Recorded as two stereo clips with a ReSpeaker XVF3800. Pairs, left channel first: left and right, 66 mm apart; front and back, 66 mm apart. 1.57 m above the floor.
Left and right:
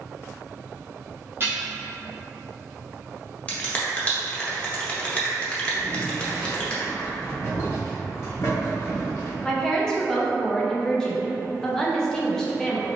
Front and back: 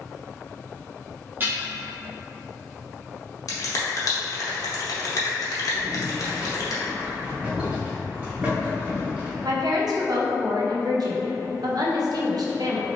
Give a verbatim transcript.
My parents were both born in Virginia, of undistinguished families.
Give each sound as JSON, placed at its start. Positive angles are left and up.
{"t": 1.4, "sound": "dishes clattering", "azimuth_deg": -130, "distance_m": 0.8}
{"t": 3.5, "sound": "a finger snap", "azimuth_deg": 20, "distance_m": 0.8}
{"t": 5.7, "sound": "boiling", "azimuth_deg": 120, "distance_m": 1.4}
{"t": 9.4, "sound": "a woman speaking", "azimuth_deg": 170, "distance_m": 0.7}